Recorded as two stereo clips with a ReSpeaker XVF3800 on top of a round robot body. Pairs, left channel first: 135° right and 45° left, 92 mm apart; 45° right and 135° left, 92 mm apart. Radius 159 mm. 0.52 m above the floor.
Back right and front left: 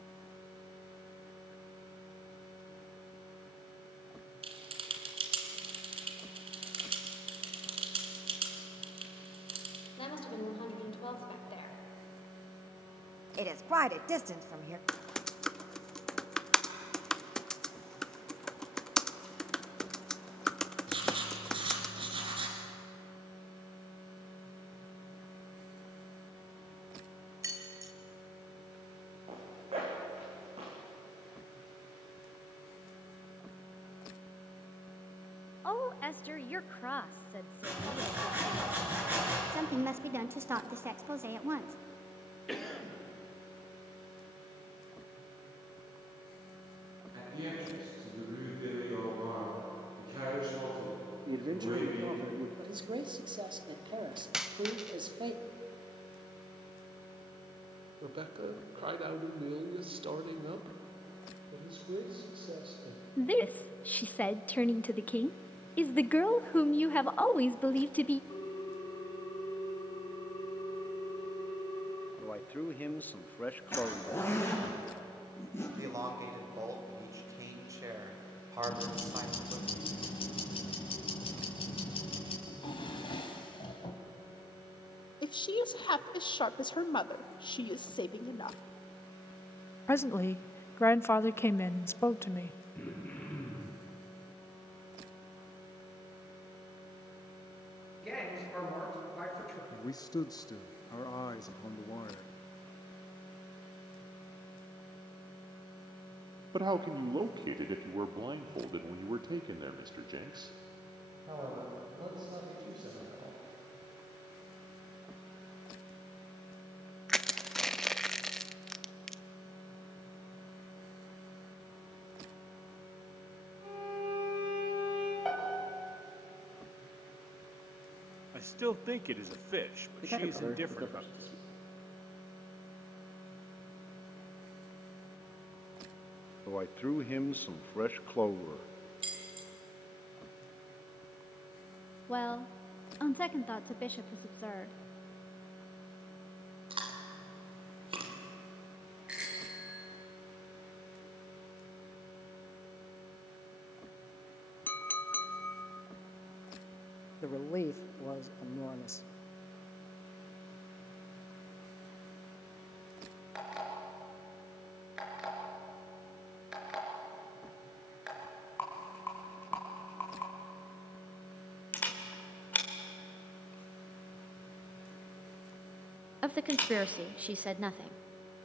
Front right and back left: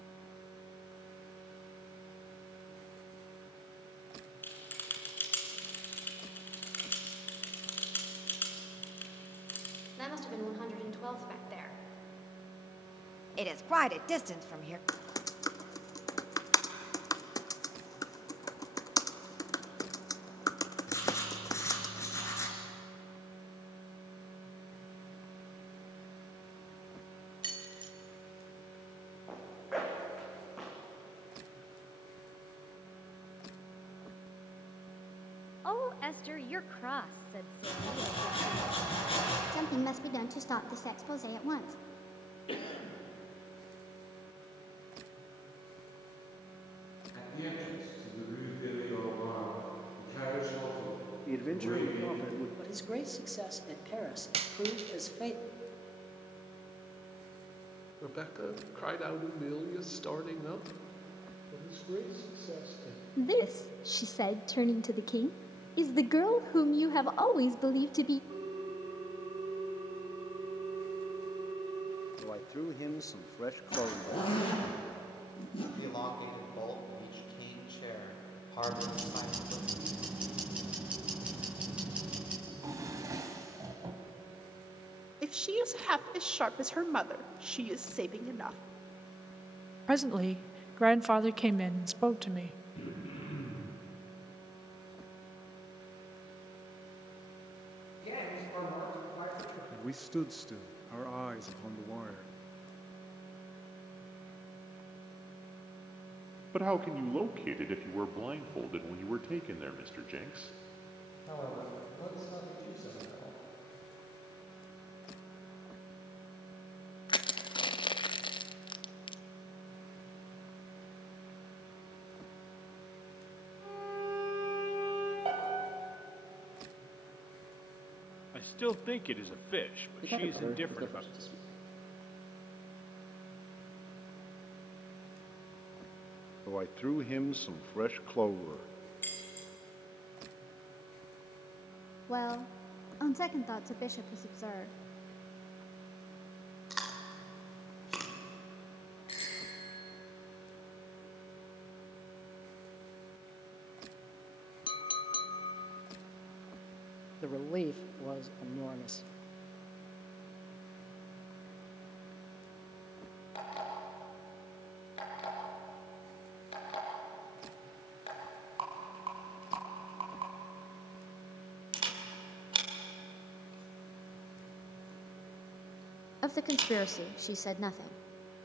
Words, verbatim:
That must have been one hundred twelfth back there. It is quite a distance from here. Oh, Esther, you're cross, said Sadie. Something must be done to stop this expose at once. At the entrance to the Rue Villiers-Marne, the carriage halted. The adventure in Calvin, but his great success in Paris proved his fate. Rebecca cried out Amelia, starting up. But his great success in... This, she said, turning to the king, is the girl whom you have always believed to be... So I threw him some fresh clothes. The elongated bulk of each cane chair harbored a tiny foot. If she is half as sharp as her mother, she is saving enough. Presently, Grandfather came in and spoke to me. Gangs are marked by patrol. We stood still, our eyes upon the wire. But how can you locate it if you were blindfolded when you were taken there, Mister Jenks? However, let's not be too sentimental. I still think it is a fish, but she is indifferent about it. So I threw him some fresh clover. Well, on second thoughts, a bishop is absurd. The relief was enormous. Of the conspiracy, she said nothing.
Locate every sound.
4.4 s typing on a keyboard: 25° left, 2.5 m
10.0 s a woman speaking: 135° right, 3.5 m
13.4 s a woman speaking: 45° left, 0.7 m
14.9 s typing on a keyboard: 55° right, 0.9 m
20.9 s writing: 15° left, 3.5 m
27.4 s keys jangling: 100° left, 2 m
29.3 s a zipper: 45° left, 6.5 m
35.6 s a woman speaking: 95° right, 0.8 m
37.6 s sawing: 25° right, 7 m
39.5 s a woman speaking: 10° right, 1.2 m
42.5 s a cough: 50° right, 4 m
47.1 s a man speaking: 5° left, 8 m
51.2 s a man speaking: 30° left, 1.6 m
52.6 s a man speaking: 45° left, 2.0 m
54.3 s a dropped coin: 130° left, 0.7 m
58.0 s a woman speaking: 40° left, 2 m
61.5 s a man speaking: 60° left, 2.5 m
63.2 s a woman speaking: 70° right, 0.8 m
68.3 s a ringtone: 175° left, 4.5 m
72.2 s a man speaking: 75° right, 0.9 m
73.7 s a zipper: 70° right, 6.5 m
75.8 s a man speaking: 10° right, 3.5 m
78.6 s ticking: 145° right, 5 m
82.5 s a drawer: 170° right, 2.5 m
85.2 s a woman speaking: 145° right, 1.0 m
89.9 s a woman speaking: 145° right, 0.7 m
92.8 s throat clearing: 60° right, 7 m
98.0 s a man speaking: 45° right, 9.5 m
99.7 s a man speaking: 135° right, 0.8 m
106.5 s a man speaking: 60° left, 1.1 m
111.3 s a man speaking: 5° left, 4.5 m
117.1 s crushing: 50° right, 0.9 m
123.6 s a violin: 80° left, 9 m
125.2 s a piano: 135° left, 5 m
128.3 s a man speaking: 10° left, 0.7 m
130.0 s a man speaking: 110° left, 1.1 m
136.5 s a man speaking: 100° right, 0.7 m
139.0 s keys jangling: 25° left, 3 m
142.1 s a woman speaking: 75° right, 0.7 m
146.7 s chewing: 45° left, 3 m
149.1 s a bicycle bell: 35° right, 8 m
154.7 s a clink: 70° right, 0.5 m
157.2 s a man speaking: 115° right, 0.7 m
163.3 s an alarm clock: 40° right, 5 m
168.6 s a rattle: 155° left, 4 m
171.7 s a camera shutter: 155° left, 2.5 m
176.2 s a woman speaking: 25° right, 0.8 m